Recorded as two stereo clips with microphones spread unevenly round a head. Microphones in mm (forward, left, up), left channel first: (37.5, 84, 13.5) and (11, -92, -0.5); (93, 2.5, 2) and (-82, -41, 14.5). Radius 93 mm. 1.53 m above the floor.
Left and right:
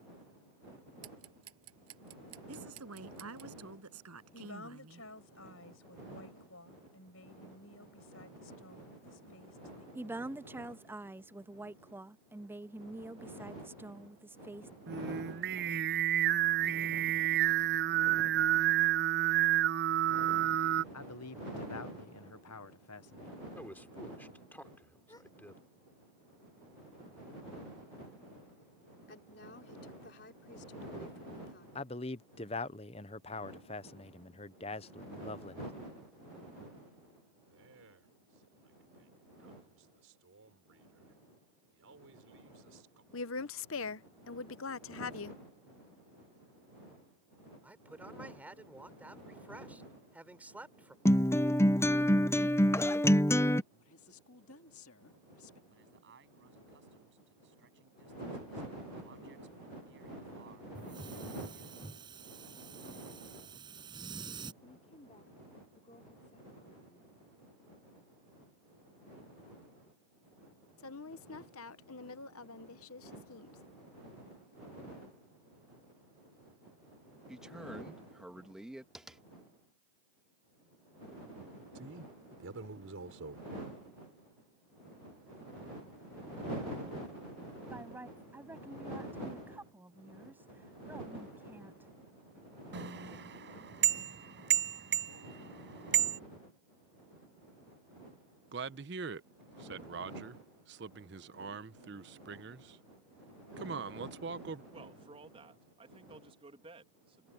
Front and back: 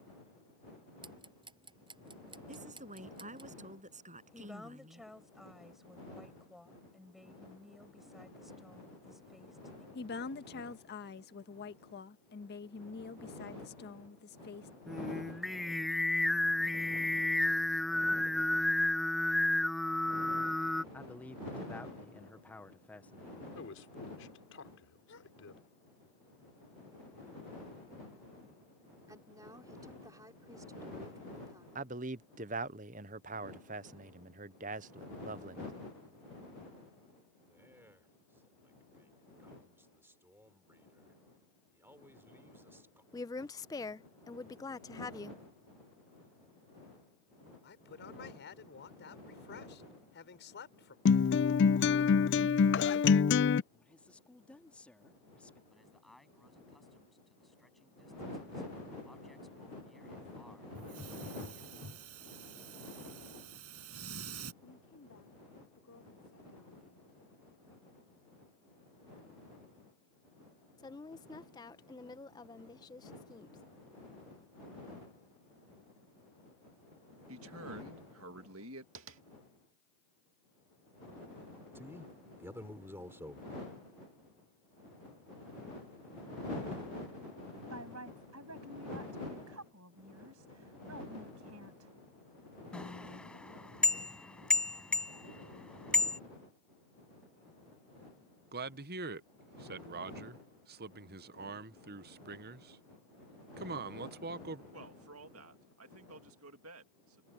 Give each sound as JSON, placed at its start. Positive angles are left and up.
{"t": 1.0, "sound": "ticking", "azimuth_deg": -100}
{"t": 2.5, "sound": "a woman speaking", "azimuth_deg": -115}
{"t": 4.3, "sound": "a woman speaking", "azimuth_deg": 105}
{"t": 9.9, "sound": "a woman speaking", "azimuth_deg": -20}
{"t": 14.9, "sound": "singing", "azimuth_deg": -80}
{"t": 20.9, "sound": "a man speaking", "azimuth_deg": 95}
{"t": 23.6, "sound": "a man speaking", "azimuth_deg": 0}
{"t": 25.1, "sound": "a gasp", "azimuth_deg": 15}
{"t": 29.1, "sound": "a woman speaking", "azimuth_deg": 120}
{"t": 31.8, "sound": "a man speaking", "azimuth_deg": 140}
{"t": 37.5, "sound": "a man speaking", "azimuth_deg": -90}
{"t": 43.1, "sound": "a woman speaking", "azimuth_deg": 90}
{"t": 47.6, "sound": "a man speaking", "azimuth_deg": -15}
{"t": 51.0, "sound": "a guitar", "azimuth_deg": 10}
{"t": 53.7, "sound": "a woman speaking", "azimuth_deg": 100}
{"t": 55.7, "sound": "a man speaking", "azimuth_deg": -75}
{"t": 60.8, "sound": "a hiss", "azimuth_deg": -170}
{"t": 64.6, "sound": "a woman speaking", "azimuth_deg": 30}
{"t": 70.8, "sound": "a woman speaking", "azimuth_deg": 85}
{"t": 77.3, "sound": "a man speaking", "azimuth_deg": 175}
{"t": 79.0, "sound": "tapping", "azimuth_deg": 170}
{"t": 81.8, "sound": "a man speaking", "azimuth_deg": -90}
{"t": 87.7, "sound": "a woman speaking", "azimuth_deg": 180}
{"t": 92.7, "sound": "a bicycle bell", "azimuth_deg": -70}
{"t": 98.5, "sound": "a man speaking", "azimuth_deg": -135}
{"t": 104.7, "sound": "a man speaking", "azimuth_deg": -160}